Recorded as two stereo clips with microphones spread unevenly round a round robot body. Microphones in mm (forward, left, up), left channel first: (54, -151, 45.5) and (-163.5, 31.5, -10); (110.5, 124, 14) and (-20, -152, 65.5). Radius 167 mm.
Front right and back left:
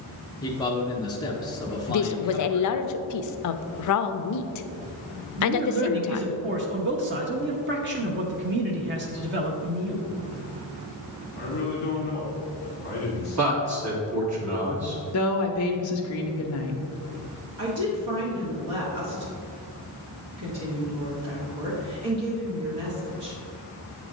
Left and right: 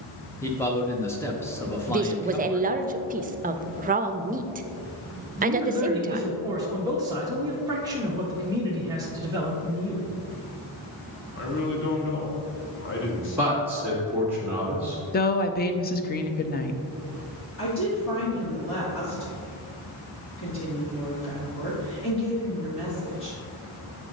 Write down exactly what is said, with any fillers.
He followed in the steps of a flying This was coward. a large piece of raw meat. And at the same time, is, of course, on both sides, only a fraction of what the community has to develop in you. I really don't know. I didn't. But, said Fortunatus. No, I bade Missus Green a good night. I did find him at last, continued Lord Fencourt, and gave him your message.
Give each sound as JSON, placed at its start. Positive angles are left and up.
{"t": 0.4, "sound": "a man speaking", "azimuth_deg": 40, "distance_m": 0.8}
{"t": 1.9, "sound": "a woman speaking", "azimuth_deg": -50, "distance_m": 0.5}
{"t": 5.4, "sound": "a man speaking", "azimuth_deg": 160, "distance_m": 1.1}
{"t": 11.3, "sound": "a man speaking", "azimuth_deg": 25, "distance_m": 1.5}
{"t": 13.4, "sound": "a man speaking", "azimuth_deg": 155, "distance_m": 2.5}
{"t": 15.1, "sound": "a woman speaking", "azimuth_deg": 10, "distance_m": 0.7}
{"t": 17.6, "sound": "a woman speaking", "azimuth_deg": 110, "distance_m": 2.0}